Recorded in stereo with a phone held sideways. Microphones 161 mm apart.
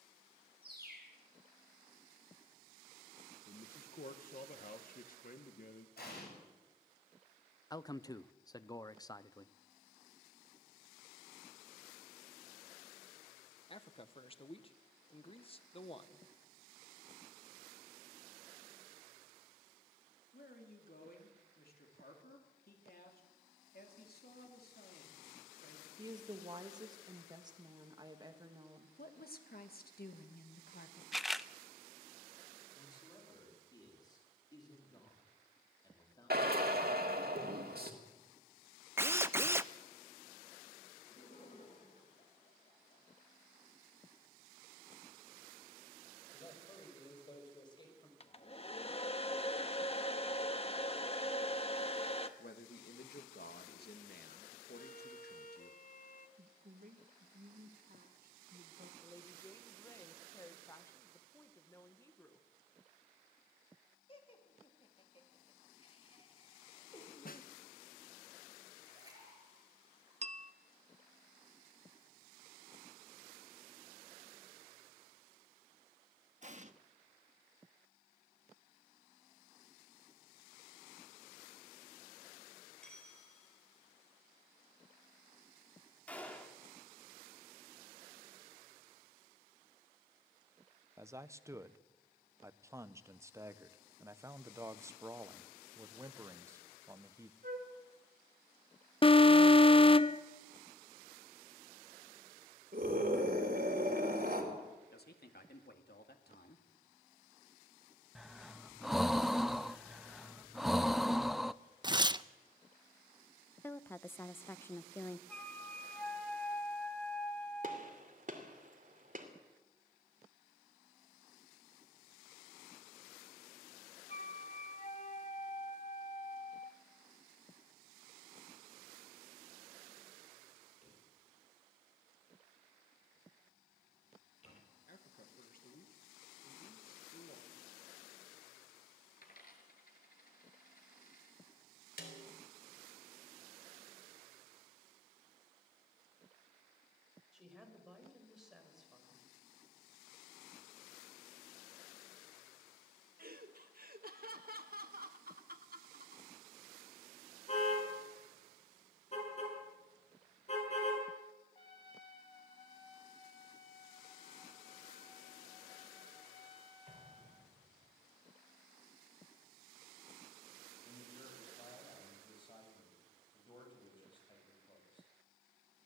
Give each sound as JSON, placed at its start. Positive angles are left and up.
{"t": 0.6, "sound": "a bird", "side_deg": -85, "distance_m": 4.5}
{"t": 3.5, "sound": "a man speaking", "side_deg": 60, "distance_m": 1.1}
{"t": 6.0, "sound": "an explosion", "side_deg": 80, "distance_m": 6.5}
{"t": 7.7, "sound": "a man speaking", "side_deg": 25, "distance_m": 0.6}
{"t": 13.7, "sound": "a man speaking", "side_deg": 35, "distance_m": 1.1}
{"t": 20.3, "sound": "a man speaking", "side_deg": 75, "distance_m": 3.0}
{"t": 26.0, "sound": "a woman speaking", "side_deg": -25, "distance_m": 2.0}
{"t": 29.0, "sound": "a woman speaking", "side_deg": 70, "distance_m": 1.8}
{"t": 31.1, "sound": "a camera shutter", "side_deg": 0, "distance_m": 0.7}
{"t": 32.8, "sound": "a man speaking", "side_deg": 25, "distance_m": 4.0}
{"t": 36.3, "sound": "a drill", "side_deg": -75, "distance_m": 2.5}
{"t": 39.0, "sound": "a drill", "side_deg": -15, "distance_m": 0.6}
{"t": 41.0, "sound": "laughter", "side_deg": 50, "distance_m": 8.0}
{"t": 46.3, "sound": "a man speaking", "side_deg": 30, "distance_m": 5.0}
{"t": 48.2, "sound": "a hair dryer", "side_deg": 40, "distance_m": 1.0}
{"t": 52.4, "sound": "a man speaking", "side_deg": 85, "distance_m": 1.7}
{"t": 54.7, "sound": "a violin", "side_deg": 60, "distance_m": 1.4}
{"t": 56.4, "sound": "a woman speaking", "side_deg": -65, "distance_m": 1.6}
{"t": 59.0, "sound": "a woman speaking", "side_deg": 15, "distance_m": 1.5}
{"t": 64.1, "sound": "laughter", "side_deg": 35, "distance_m": 3.0}
{"t": 67.2, "sound": "a snare drum", "side_deg": 65, "distance_m": 0.7}
{"t": 68.8, "sound": "a splash", "side_deg": -25, "distance_m": 6.5}
{"t": 70.2, "sound": "a bell", "side_deg": -45, "distance_m": 0.6}
{"t": 76.4, "sound": "an explosion", "side_deg": -50, "distance_m": 1.0}
{"t": 82.8, "sound": "a bell", "side_deg": 5, "distance_m": 5.5}
{"t": 86.1, "sound": "a gunshot", "side_deg": 10, "distance_m": 2.0}
{"t": 91.0, "sound": "a man speaking", "side_deg": -15, "distance_m": 0.9}
{"t": 97.4, "sound": "a flute", "side_deg": -65, "distance_m": 3.0}
{"t": 99.0, "sound": "an alarm", "side_deg": 35, "distance_m": 0.6}
{"t": 102.7, "sound": "a scream", "side_deg": -65, "distance_m": 5.5}
{"t": 104.9, "sound": "a man speaking", "side_deg": 85, "distance_m": 2.0}
{"t": 108.2, "sound": "breathing", "side_deg": 0, "distance_m": 0.5}
{"t": 111.8, "sound": "tearing paper", "side_deg": -30, "distance_m": 0.5}
{"t": 113.6, "sound": "a woman speaking", "side_deg": 15, "distance_m": 0.7}
{"t": 115.3, "sound": "a flute", "side_deg": 10, "distance_m": 3.0}
{"t": 117.6, "sound": "a gunshot", "side_deg": -55, "distance_m": 2.5}
{"t": 124.1, "sound": "a flute", "side_deg": 55, "distance_m": 1.4}
{"t": 130.8, "sound": "a drawer", "side_deg": 45, "distance_m": 8.5}
{"t": 134.9, "sound": "a man speaking", "side_deg": 65, "distance_m": 1.6}
{"t": 139.2, "sound": "a dropped coin", "side_deg": 65, "distance_m": 2.5}
{"t": 142.0, "sound": "a snare drum", "side_deg": 85, "distance_m": 4.5}
{"t": 147.3, "sound": "a woman speaking", "side_deg": -5, "distance_m": 5.0}
{"t": 153.2, "sound": "laughter", "side_deg": -70, "distance_m": 1.4}
{"t": 157.5, "sound": "a car horn", "side_deg": 45, "distance_m": 7.0}
{"t": 161.6, "sound": "a trumpet", "side_deg": 35, "distance_m": 4.5}
{"t": 166.9, "sound": "an explosion", "side_deg": -55, "distance_m": 3.5}
{"t": 170.8, "sound": "a man speaking", "side_deg": 30, "distance_m": 6.5}